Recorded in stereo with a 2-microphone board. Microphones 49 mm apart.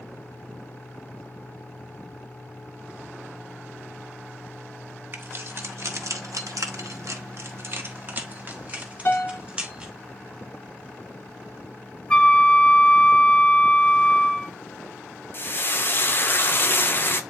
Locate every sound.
5.1 s keys jangling: 45° right (ahead or behind), 1.3 m; by 9.9 s 15° right (ahead or behind), 2.5 m
9.1 s a piano: 55° left (ahead or behind), 1.3 m
12.1 s a flute: 20° left (ahead or behind), 1.2 m
15.3 s frying: 45° left (ahead or behind), 0.6 m